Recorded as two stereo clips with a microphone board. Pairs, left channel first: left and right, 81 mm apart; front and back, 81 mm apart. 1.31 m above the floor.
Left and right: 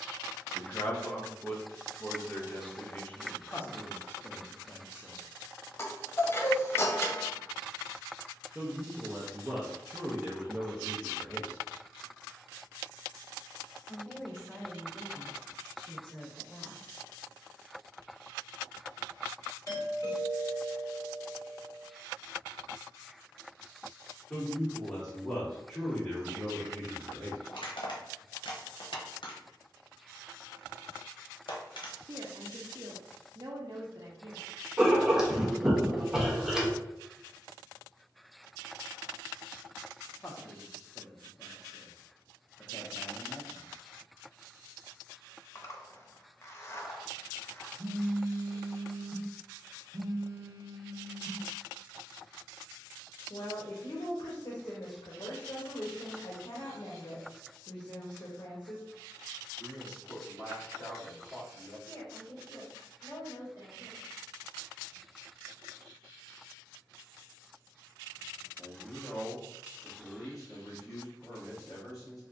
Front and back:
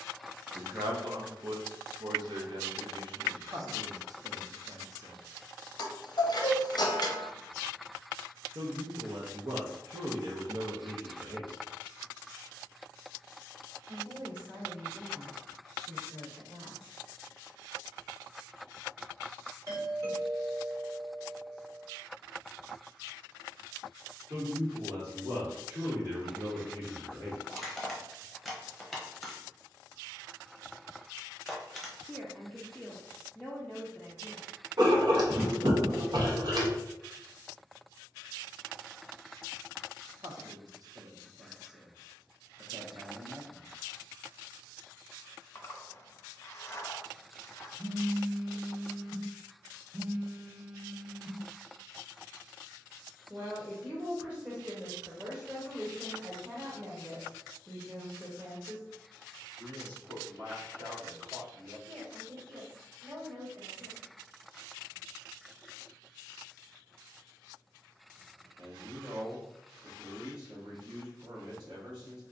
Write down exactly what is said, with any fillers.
The crowd on foot towards their destination. So useful as he was, surely there was no occasion for him. I'm very silent indeed, she observed at last. So youthful as he was, surely there was no occasion for him. Here, empty field. No one knows that I'm here. Possibly this is fitting to find safe. But that's not enough. Well, if you will persist in this perverse resolution, I cannot mend it, resumed Sir Francis. Green's foot laughed out and caught the other. Here, I think so. No one knows that I'm here. As you know, the police have refused permits ever since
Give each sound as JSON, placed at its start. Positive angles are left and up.
{"t": 0.5, "sound": "a man speaking", "azimuth_deg": 160, "distance_m": 0.8}
{"t": 3.5, "sound": "a man speaking", "azimuth_deg": 150, "distance_m": 0.6}
{"t": 5.8, "sound": "a chime", "azimuth_deg": 30, "distance_m": 0.5}
{"t": 8.6, "sound": "a man speaking", "azimuth_deg": -170, "distance_m": 0.6}
{"t": 13.9, "sound": "a woman speaking", "azimuth_deg": 165, "distance_m": 1.6}
{"t": 19.7, "sound": "a doorbell", "azimuth_deg": 130, "distance_m": 1.5}
{"t": 24.3, "sound": "a man speaking", "azimuth_deg": 155, "distance_m": 1.6}
{"t": 27.5, "sound": "crushing", "azimuth_deg": 90, "distance_m": 0.8}
{"t": 32.1, "sound": "a woman speaking", "azimuth_deg": -85, "distance_m": 0.6}
{"t": 34.8, "sound": "writing", "azimuth_deg": -170, "distance_m": 0.8}
{"t": 40.2, "sound": "a man speaking", "azimuth_deg": 140, "distance_m": 0.8}
{"t": 45.5, "sound": "a zipper", "azimuth_deg": 50, "distance_m": 0.5}
{"t": 47.8, "sound": "a phone buzzing", "azimuth_deg": -100, "distance_m": 0.6}
{"t": 53.3, "sound": "a woman speaking", "azimuth_deg": 105, "distance_m": 0.8}
{"t": 59.6, "sound": "a man speaking", "azimuth_deg": 150, "distance_m": 1.6}
{"t": 61.9, "sound": "a woman speaking", "azimuth_deg": 130, "distance_m": 1.5}
{"t": 68.6, "sound": "a man speaking", "azimuth_deg": 150, "distance_m": 1.4}